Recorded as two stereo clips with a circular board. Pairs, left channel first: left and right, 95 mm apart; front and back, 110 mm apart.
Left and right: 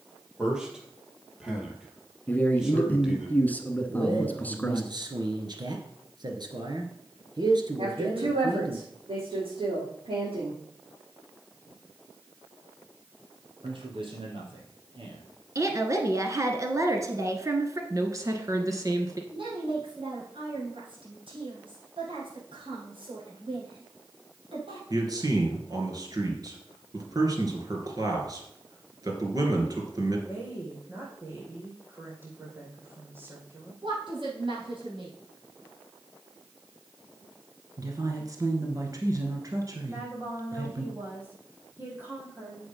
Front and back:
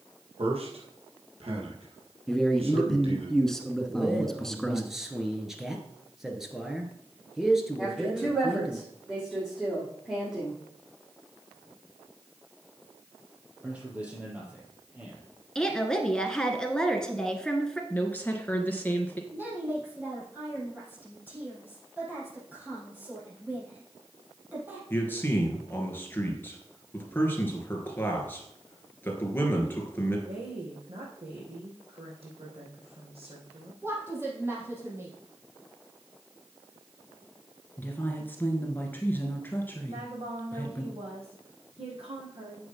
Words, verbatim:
First, panic. A very independent use of the thumb well, was prescribed. Mister Swede cat, said the squire. Here's to After two efforts, they stood still, panting. Richard listened to nothing. Anne. Aunt Olivia had a letter today from... Fr Noakes had heard the same thing. Nellie makes it out of iron-rusty materials, but that's the common sort of women. He had seen on the streets, with persons of her class, that the women took the mid- Babe, not baby, corrected Rebecca from the circular. What does it matter to me? And if I had slain them by treason or treachery... Vagabond, no, he was. He had conquered.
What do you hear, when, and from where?
0.4 s a man speaking: 170° right, 3.5 m
2.3 s a man speaking: 80° left, 1.1 m
3.9 s a man speaking: 95° right, 1.9 m
7.8 s a woman speaking: 95° right, 5.5 m
13.6 s a man speaking: 105° right, 3.5 m
15.6 s a woman speaking: 80° right, 1.3 m
17.9 s a woman speaking: 65° right, 1.8 m
19.3 s a woman speaking: 110° right, 5.5 m
24.9 s a man speaking: 65° right, 2.5 m
30.3 s a woman speaking: 155° right, 4.5 m
33.8 s a woman speaking: 115° right, 5.5 m
37.8 s a woman speaking: 65° right, 1.7 m
39.9 s a woman speaking: 155° right, 4.5 m